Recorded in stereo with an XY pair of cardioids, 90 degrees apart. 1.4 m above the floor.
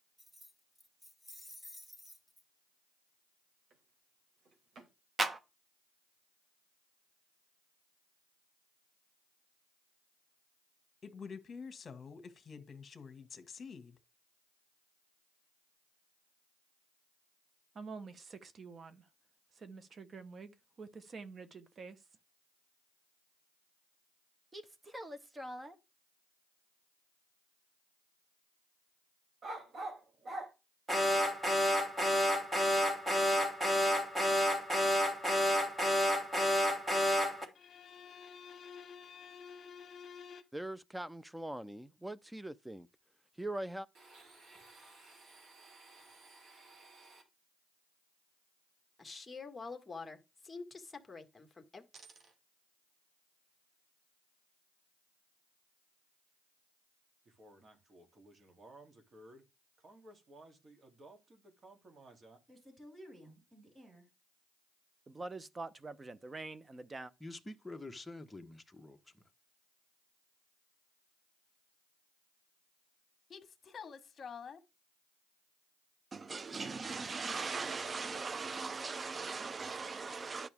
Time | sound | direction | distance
0.2 | keys jangling | 15° right | 3 m
3.7 | a drawer | 60° right | 3 m
5.2 | a clap | 35° right | 1.3 m
11.0 | a woman speaking | 45° left | 1.9 m
17.8 | a woman speaking | 45° right | 1.2 m
24.5 | a woman speaking | 25° right | 1.6 m
29.4 | a dog barking | 50° right | 3 m
30.9 | an alarm | 15° right | 3 m
37.5 | a violin | 55° left | 1.2 m
40.5 | a man speaking | 10° right | 0.6 m
44.0 | a blender | 60° right | 4.5 m
49.0 | a woman speaking | 20° left | 1.8 m
51.9 | a dropped coin | 60° right | 2.5 m
57.2 | a man speaking | 45° right | 3 m
62.5 | a woman speaking | 30° right | 5.5 m
65.1 | a man speaking | 30° right | 0.9 m
67.2 | a man speaking | 10° left | 1.3 m
73.3 | a woman speaking | 45° left | 1.8 m
76.1 | a toilet flushing | 35° right | 0.5 m